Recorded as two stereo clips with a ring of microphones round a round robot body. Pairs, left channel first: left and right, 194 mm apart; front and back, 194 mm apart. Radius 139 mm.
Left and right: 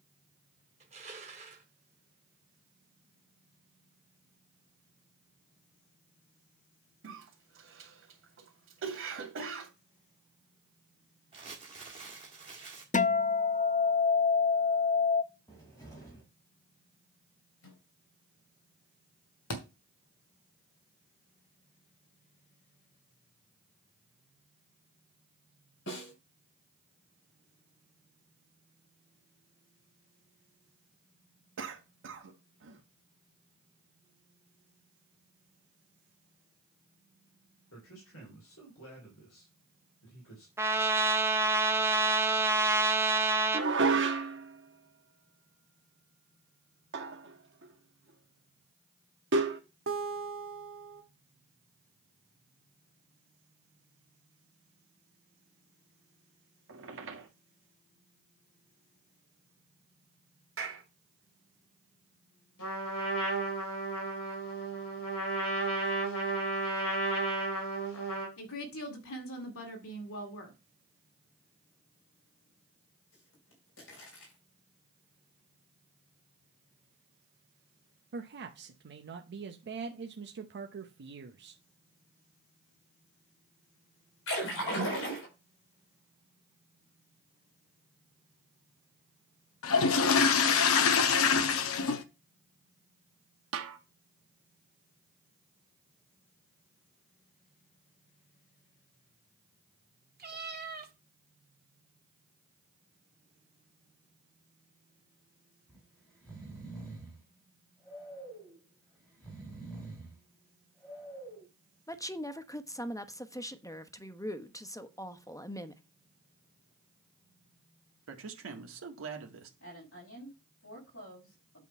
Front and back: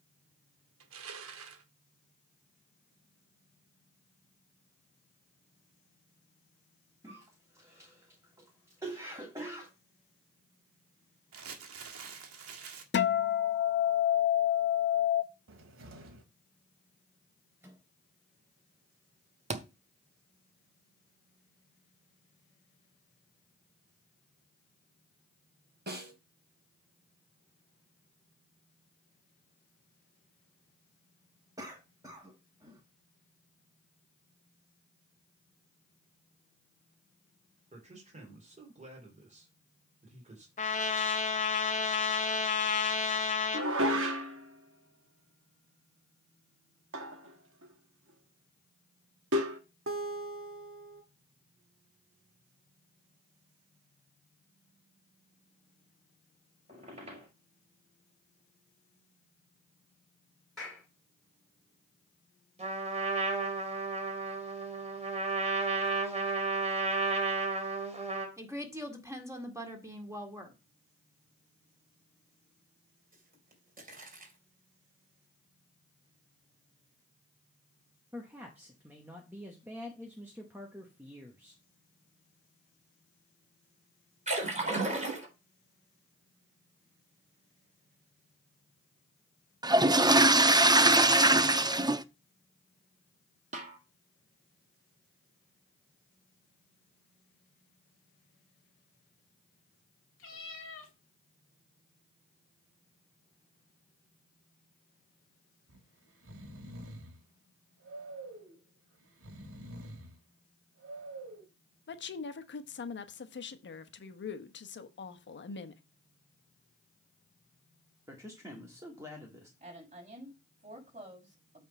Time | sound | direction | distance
0.8 | crushing | 160° right | 0.8 m
7.0 | a cough | 100° right | 2.5 m
11.3 | crumpling | 165° right | 1.5 m
12.9 | a guitar | 35° left | 0.6 m
15.5 | a cupboard door | 170° left | 1.5 m
17.6 | a microwave | 100° left | 4 m
19.5 | a thud | 120° left | 1.3 m
25.9 | a snare drum | 140° left | 5 m
31.6 | a cough | 105° right | 1.5 m
37.7 | a man speaking | 125° left | 3 m
40.6 | a trumpet | 20° right | 1.1 m
43.5 | dishes clattering | 135° right | 0.9 m
49.9 | a guitar | 135° right | 0.8 m
56.7 | a squeak | 115° right | 1.8 m
60.6 | a clap | 90° right | 2.5 m
62.6 | a trumpet | 120° left | 3 m
68.4 | a woman speaking | 105° left | 2 m
73.1 | a pop | 135° left | 3 m
78.1 | a man speaking | 100° right | 0.7 m
84.3 | a splash | 125° left | 4 m
89.6 | a toilet flushing | 105° left | 0.6 m
93.5 | a snare drum | 115° right | 0.9 m
100.2 | a cat meowing | 50° right | 2 m
105.7 | snoring | 175° left | 1.7 m
111.9 | a woman speaking | 15° left | 1.1 m
118.1 | a man speaking | 100° right | 1.6 m
119.6 | a woman speaking | 130° left | 5 m